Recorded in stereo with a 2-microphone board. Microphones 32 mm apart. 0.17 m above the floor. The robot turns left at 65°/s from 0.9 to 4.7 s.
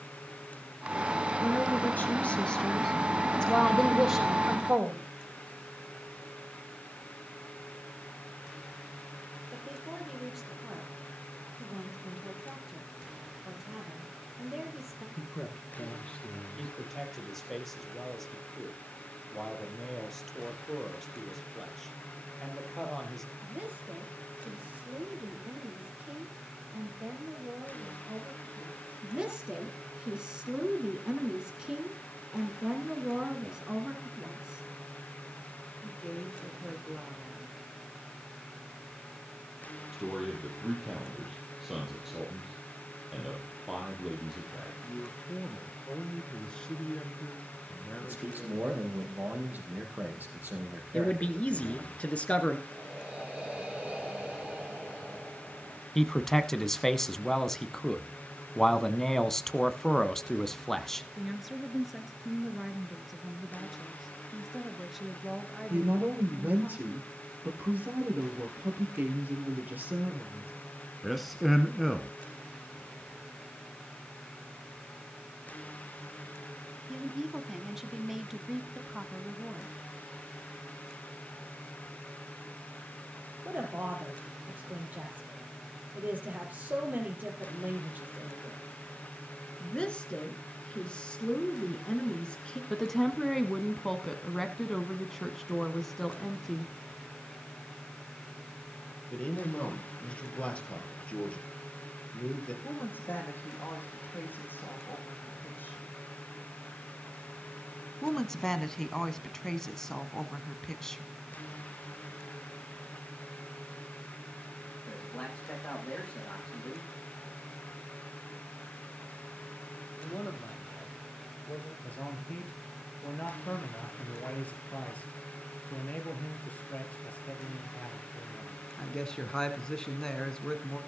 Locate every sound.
1.4 s a woman speaking: 105° left, 2 m; by 3.0 s 5° left, 2 m
3.3 s a woman speaking: 25° left, 5.5 m; by 5.0 s 65° right, 5.5 m
9.5 s a woman speaking: 10° right (ahead or behind), 5 m
15.2 s a man speaking: 40° left (ahead or behind), 2.5 m
16.6 s a man speaking: 10° left (ahead or behind), 3.5 m
23.4 s a woman speaking: 65° right (ahead or behind), 4 m
29.0 s a woman speaking: 25° right (ahead or behind), 2 m
35.8 s a woman speaking: 10° left (ahead or behind), 5 m
39.9 s a man speaking: 10° right (ahead or behind), 4.5 m
44.8 s a man speaking: 25° left (ahead or behind), 2 m
48.0 s a man speaking: 70° right (ahead or behind), 5 m
50.9 s a man speaking: 45° left (ahead or behind), 2 m
52.7 s breathing: 40° right (ahead or behind), 5 m
56.0 s a man speaking: 15° left (ahead or behind), 1.0 m
61.2 s a woman speaking: centre (ahead or behind), 1.9 m
65.7 s a woman speaking: 70° right (ahead or behind), 4 m
71.0 s a man speaking: centre (ahead or behind), 1.2 m
76.9 s a woman speaking: 10° right (ahead or behind), 1.1 m
83.5 s a woman speaking: 60° right (ahead or behind), 5 m
89.6 s a woman speaking: 35° left (ahead or behind), 2.5 m
92.7 s a woman speaking: 10° left (ahead or behind), 1.1 m
99.1 s a man speaking: 40° left (ahead or behind), 4.5 m
102.6 s a woman speaking: 80° left, 6.5 m
108.0 s a woman speaking: 20° left (ahead or behind), 1.0 m
114.9 s a man speaking: 35° left (ahead or behind), 9 m
120.0 s a man speaking: 70° left (ahead or behind), 3.5 m
121.8 s a man speaking: 55° left (ahead or behind), 4 m
128.8 s a man speaking: 25° left (ahead or behind), 1.7 m